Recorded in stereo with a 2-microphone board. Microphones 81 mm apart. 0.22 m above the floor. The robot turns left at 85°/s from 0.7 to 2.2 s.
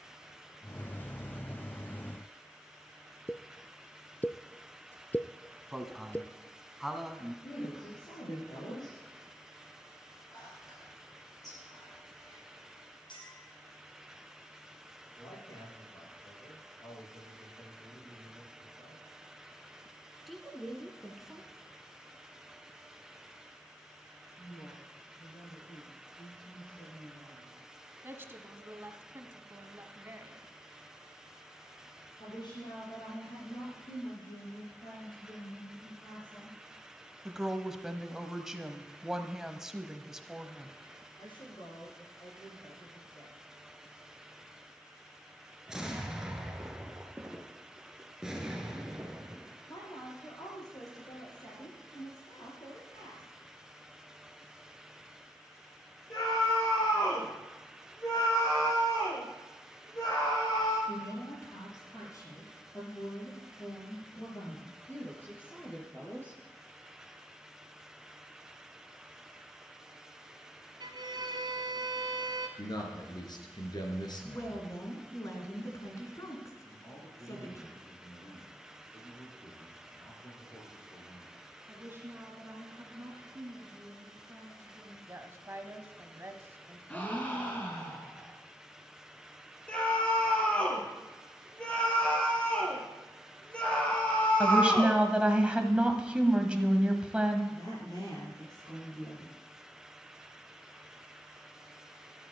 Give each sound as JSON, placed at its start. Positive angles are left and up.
{"t": 3.3, "sound": "a pop", "side_deg": 20, "distance_m": 0.6}
{"t": 5.7, "sound": "a man speaking", "side_deg": 0, "distance_m": 1.4}
{"t": 7.4, "sound": "a woman speaking", "side_deg": 55, "distance_m": 6.5}
{"t": 10.3, "sound": "whispering", "side_deg": 50, "distance_m": 10.0}
{"t": 13.1, "sound": "a clink", "side_deg": 75, "distance_m": 5.0}
{"t": 15.2, "sound": "a man speaking", "side_deg": 75, "distance_m": 9.0}
{"t": 20.3, "sound": "a woman speaking", "side_deg": 0, "distance_m": 2.0}
{"t": 24.4, "sound": "a woman speaking", "side_deg": 70, "distance_m": 7.5}
{"t": 28.0, "sound": "a woman speaking", "side_deg": -25, "distance_m": 1.4}
{"t": 32.2, "sound": "a woman speaking", "side_deg": 60, "distance_m": 6.0}
{"t": 37.2, "sound": "a woman speaking", "side_deg": -5, "distance_m": 1.0}
{"t": 41.2, "sound": "a woman speaking", "side_deg": 60, "distance_m": 10.0}
{"t": 45.7, "sound": "an explosion", "side_deg": -5, "distance_m": 1.9}
{"t": 49.7, "sound": "a woman speaking", "side_deg": 50, "distance_m": 10.0}
{"t": 56.1, "sound": "a scream", "side_deg": 45, "distance_m": 7.0}
{"t": 60.9, "sound": "a woman speaking", "side_deg": 40, "distance_m": 4.5}
{"t": 64.9, "sound": "a woman speaking", "side_deg": 25, "distance_m": 4.5}
{"t": 70.8, "sound": "a violin", "side_deg": -65, "distance_m": 1.1}
{"t": 72.6, "sound": "a man speaking", "side_deg": 60, "distance_m": 3.0}
{"t": 74.3, "sound": "a woman speaking", "side_deg": 40, "distance_m": 3.0}
{"t": 76.6, "sound": "a man speaking", "side_deg": 45, "distance_m": 4.5}
{"t": 81.7, "sound": "a woman speaking", "side_deg": -25, "distance_m": 2.5}
{"t": 85.1, "sound": "a woman speaking", "side_deg": -30, "distance_m": 1.5}
{"t": 86.9, "sound": "a gasp", "side_deg": 20, "distance_m": 3.0}
{"t": 89.7, "sound": "a scream", "side_deg": 15, "distance_m": 4.5}
{"t": 94.4, "sound": "a woman speaking", "side_deg": -15, "distance_m": 1.4}
{"t": 97.5, "sound": "a woman speaking", "side_deg": 50, "distance_m": 6.5}